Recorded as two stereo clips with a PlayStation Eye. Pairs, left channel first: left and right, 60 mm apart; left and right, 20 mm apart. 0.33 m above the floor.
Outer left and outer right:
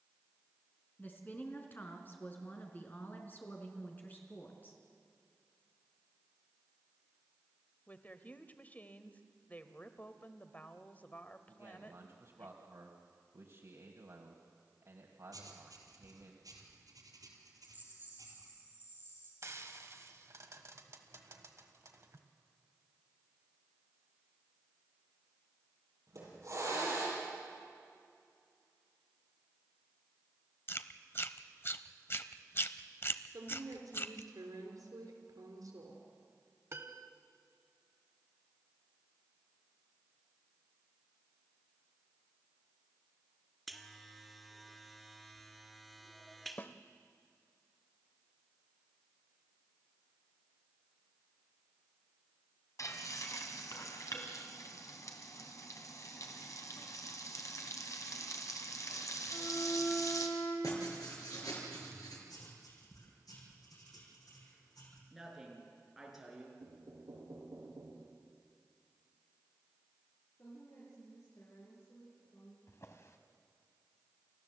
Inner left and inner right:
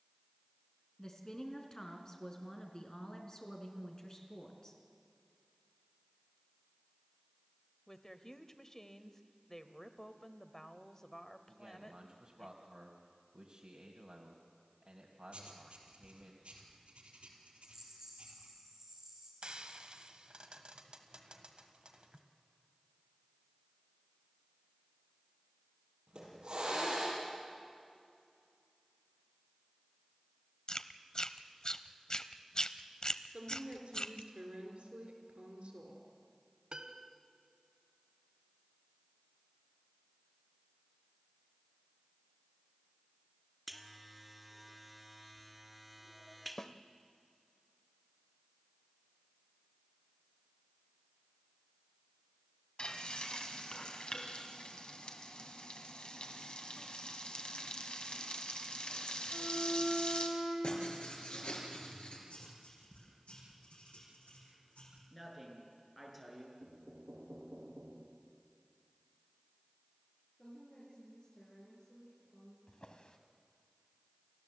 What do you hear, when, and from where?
1.0 s a woman speaking: 30° left (ahead or behind), 3 m
7.9 s a woman speaking: 30° left (ahead or behind), 1.1 m
11.5 s a man speaking: 55° right (ahead or behind), 1.9 m
15.3 s writing: 85° right, 4 m
17.6 s a rattle: 30° right (ahead or behind), 5.5 m
19.4 s frying: 55° right (ahead or behind), 1.5 m
26.1 s a hiss: 55° right (ahead or behind), 8.5 m
30.7 s chewing: 45° left (ahead or behind), 0.7 m
33.3 s a woman speaking: 75° right (ahead or behind), 5 m
36.7 s a piano: 50° right (ahead or behind), 1.3 m
43.7 s a buzzer: centre (ahead or behind), 1.5 m
46.6 s a snare drum: 35° left (ahead or behind), 0.6 m
52.8 s frying: 65° left (ahead or behind), 2.5 m
59.3 s a flute: 65° left (ahead or behind), 7.5 m
60.6 s writing: 75° left (ahead or behind), 5 m
62.3 s writing: 90° left, 6 m
65.1 s a woman speaking: 5° right (ahead or behind), 5.5 m
66.6 s knocking: 55° right (ahead or behind), 5.5 m
70.4 s a woman speaking: 55° left (ahead or behind), 7 m
72.7 s a drawer: 50° left (ahead or behind), 1.5 m